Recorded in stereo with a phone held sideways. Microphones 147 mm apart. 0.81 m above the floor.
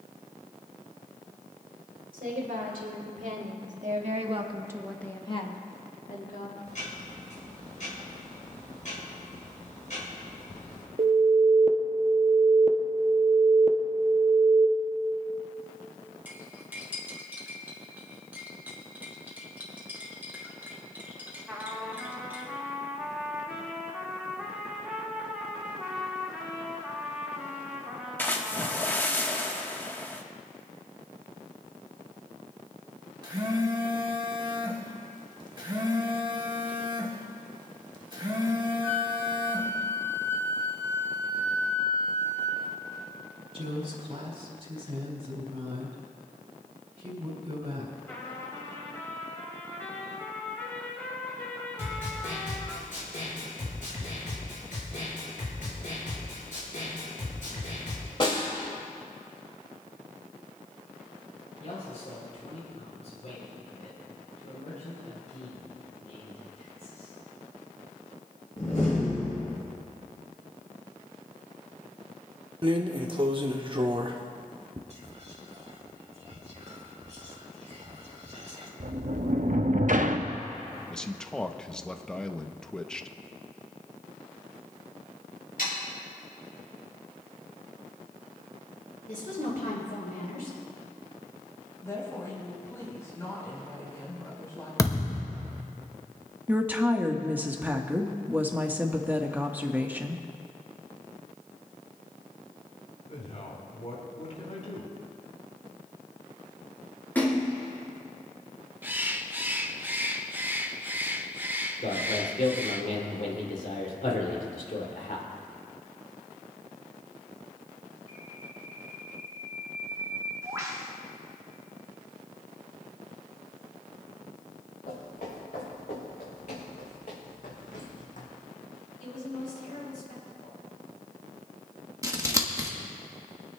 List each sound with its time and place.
2.1 s a woman speaking: 75° right (ahead or behind), 3.5 m; by 6.5 s 70° left (ahead or behind), 2 m
6.7 s ticking: 60° left (ahead or behind), 4.5 m
11.0 s an alarm: 55° right (ahead or behind), 0.7 m
16.2 s cutlery clinking: 10° right (ahead or behind), 2 m
21.5 s a trumpet: 5° right (ahead or behind), 1.6 m
28.2 s a splash: 15° left (ahead or behind), 1.0 m
33.2 s a phone buzzing: 30° right (ahead or behind), 1.5 m
38.8 s a flute: 15° left (ahead or behind), 0.9 m
43.5 s a woman speaking: 40° right (ahead or behind), 3.5 m
48.1 s a trumpet: 15° left (ahead or behind), 2.5 m
51.8 s a snare drum: 60° left (ahead or behind), 4.5 m
58.2 s a snare drum: 35° left (ahead or behind), 2.5 m
61.6 s a man speaking: 50° left (ahead or behind), 3.5 m
68.6 s a door slam: 60° left (ahead or behind), 5.5 m
72.6 s a drawer: 35° right (ahead or behind), 0.8 m
74.9 s whispering: 45° right (ahead or behind), 2.5 m
78.8 s a sliding door: 60° right (ahead or behind), 0.6 m
80.9 s a man speaking: 5° left (ahead or behind), 0.6 m
85.6 s sawing: 80° left, 5 m
89.1 s a woman speaking: 85° left, 4 m
91.8 s a woman speaking: 20° left (ahead or behind), 4.5 m
94.8 s a thud: 25° left (ahead or behind), 1.2 m
96.5 s a woman speaking: 10° right (ahead or behind), 1.0 m
103.1 s a man speaking: 50° left (ahead or behind), 3 m
107.2 s a splash: 10° left (ahead or behind), 3.5 m
108.8 s a bird: 15° right (ahead or behind), 0.5 m
111.8 s a man speaking: 65° left (ahead or behind), 2.5 m
118.1 s a bird: 25° right (ahead or behind), 1.5 m
124.9 s footsteps: 75° left (ahead or behind), 5.5 m; by 128.3 s 60° left (ahead or behind), 2.5 m
129.0 s a woman speaking: 75° left (ahead or behind), 4.5 m
132.0 s scissors: 20° right (ahead or behind), 1.1 m